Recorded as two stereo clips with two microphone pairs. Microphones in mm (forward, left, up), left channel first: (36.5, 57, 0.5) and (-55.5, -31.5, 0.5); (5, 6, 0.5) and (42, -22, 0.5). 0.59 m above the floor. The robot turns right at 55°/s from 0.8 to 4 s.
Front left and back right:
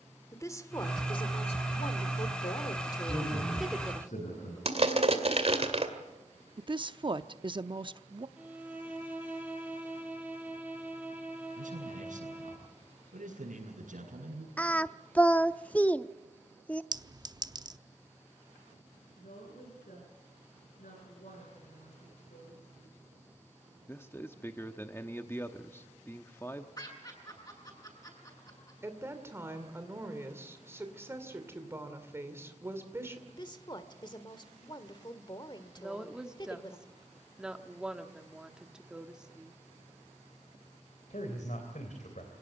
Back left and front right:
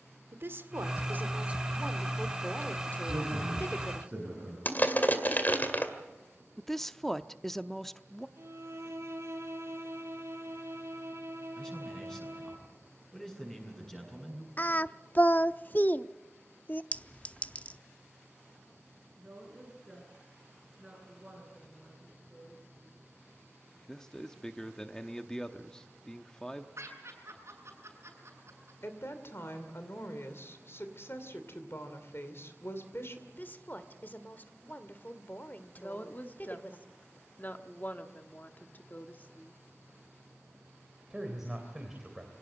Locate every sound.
0.3 s a woman speaking: 20° right, 1.9 m; by 4.1 s 160° left, 1.9 m
3.1 s a man speaking: 25° right, 7.5 m; by 4.5 s 30° left, 7.5 m
4.7 s crushing: 170° right, 2 m
6.6 s a woman speaking: 135° right, 0.7 m
8.4 s a violin: 60° right, 3 m
11.6 s a man speaking: 140° right, 7 m
14.6 s singing: 115° left, 0.5 m
16.9 s a clink: 175° right, 0.8 m
19.2 s a woman speaking: 40° left, 6.5 m
23.9 s a man speaking: 85° left, 1.0 m
26.8 s laughter: 15° right, 8 m
28.8 s a woman speaking: 155° left, 2.5 m
33.3 s a woman speaking: 95° left, 1.5 m
35.8 s a woman speaking: 145° left, 1.3 m
41.1 s a man speaking: 45° left, 3 m